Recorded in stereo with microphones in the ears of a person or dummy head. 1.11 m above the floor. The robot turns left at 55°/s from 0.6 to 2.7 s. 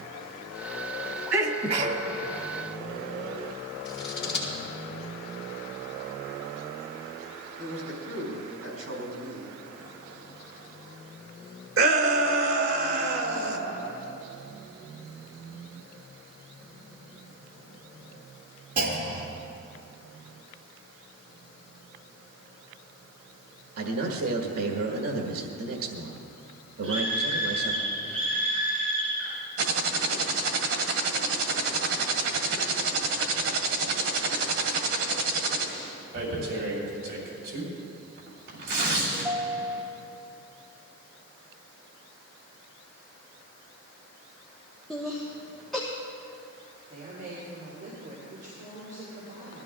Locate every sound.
1.3 s a sneeze: 25° right, 2.5 m; by 2.0 s 60° right, 2.5 m
3.9 s scissors: 40° left (ahead or behind), 3.5 m
7.6 s a man speaking: 65° right (ahead or behind), 5 m
11.8 s a shout: 65° right (ahead or behind), 1.7 m
18.8 s a clunk: 40° right (ahead or behind), 2.5 m
23.8 s a man speaking: 75° right (ahead or behind), 1.6 m
26.8 s a scream: 75° right (ahead or behind), 3.5 m
29.6 s typing on a keyboard: 70° right (ahead or behind), 1.9 m
36.1 s tearing paper: 55° right (ahead or behind), 3.5 m
39.1 s a ringtone: centre (ahead or behind), 1.8 m
44.9 s laughter: 10° left (ahead or behind), 1.3 m
46.9 s a woman speaking: 35° right (ahead or behind), 3.5 m